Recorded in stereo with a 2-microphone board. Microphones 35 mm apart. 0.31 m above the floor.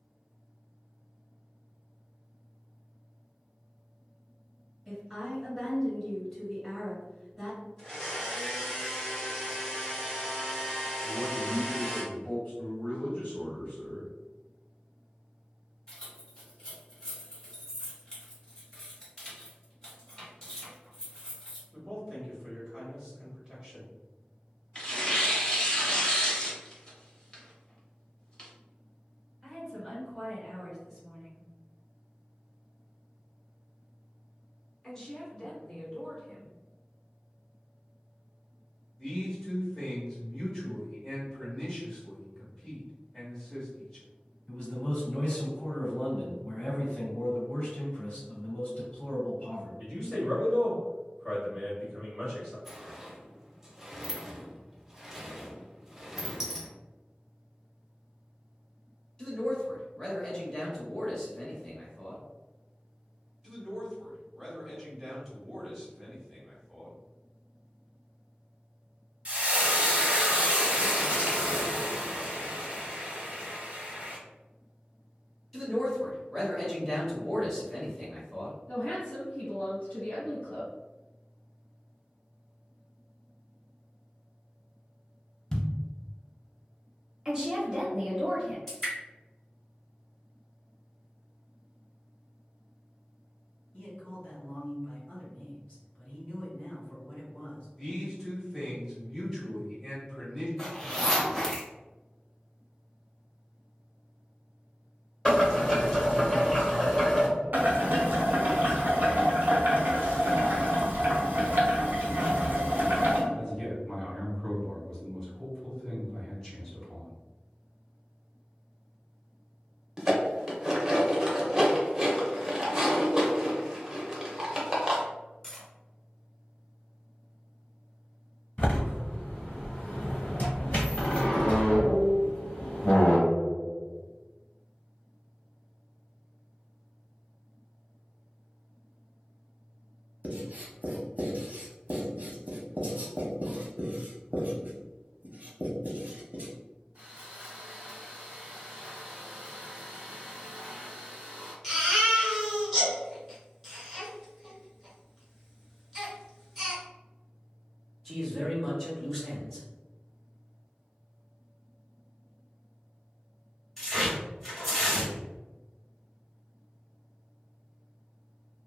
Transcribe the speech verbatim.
If I abandoned you to the Arab, that... What do you think of the Pope's new religious order, sir? We both thank you for your kindness and protection. I had some unquiet hours this morning. And she evidently adored him. These two things mutually and perniciously compete and assist each other. It was the most noisome quarter of London, where everything bore the worst impress of the most deplorable poverty. Did you say Ruggido? Cried the man, becoming much excited. To the northward, rather edging down toward us, if anything, I thought. To the northward, rather edging down toward us, if anything, I thought. To the northward, rather edging down toward us, if anything, I thought. Though handsome, he belongs to the ugly club. And she evidently adored him. He had called that longing by other names, but he knew it now for what it was. These two things mutually and perniciously. As yet, my iron crowbar was the most hopeful thing I had chanced upon. She is very much at loose ends.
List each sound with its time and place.
4.8 s a woman speaking: 5° right (ahead or behind), 1.9 m
7.8 s a blender: 15° left (ahead or behind), 1.7 m
11.0 s a man speaking: 50° left (ahead or behind), 1.5 m
15.9 s keys jangling: 20° left (ahead or behind), 1.2 m
21.7 s a man speaking: 20° right (ahead or behind), 1.4 m
24.8 s tearing paper: 20° left (ahead or behind), 0.8 m
29.4 s a woman speaking: 5° right (ahead or behind), 1.8 m
34.8 s a woman speaking: 20° left (ahead or behind), 1.1 m
39.0 s a man speaking: 5° left (ahead or behind), 1.0 m
44.5 s a man speaking: 40° left (ahead or behind), 1.2 m
49.8 s a man speaking: 5° left (ahead or behind), 1.2 m
52.7 s a sliding door: 10° right (ahead or behind), 0.5 m
59.2 s a man speaking: 20° left (ahead or behind), 0.9 m
63.4 s a man speaking: 5° left (ahead or behind), 1.0 m
69.2 s frying: 50° right (ahead or behind), 0.8 m
75.5 s a man speaking: centre (ahead or behind), 1.2 m
78.7 s a woman speaking: 45° left (ahead or behind), 1.3 m
85.5 s a thud: 20° left (ahead or behind), 0.5 m
87.2 s a woman speaking: 15° right (ahead or behind), 1.1 m
88.7 s dripping: 5° left (ahead or behind), 1.3 m
93.7 s a man speaking: 40° left (ahead or behind), 1.8 m
97.8 s a man speaking: 10° right (ahead or behind), 1.3 m
100.6 s a zipper: 15° left (ahead or behind), 0.7 m
105.2 s boiling: 10° left (ahead or behind), 1.4 m
107.5 s boiling: 70° right (ahead or behind), 0.7 m
113.3 s a man speaking: 5° left (ahead or behind), 1.3 m
120.0 s dishes clattering: 20° right (ahead or behind), 0.6 m
125.4 s cutlery clinking: 10° left (ahead or behind), 0.5 m
128.6 s a door slam: 50° left (ahead or behind), 1.1 m
140.2 s writing: 55° right (ahead or behind), 0.6 m
146.9 s sawing: 40° right (ahead or behind), 1.2 m
151.6 s a baby crying: 5° right (ahead or behind), 1.4 m
158.1 s a man speaking: 10° left (ahead or behind), 0.9 m
163.8 s tearing paper: 5° left (ahead or behind), 1.9 m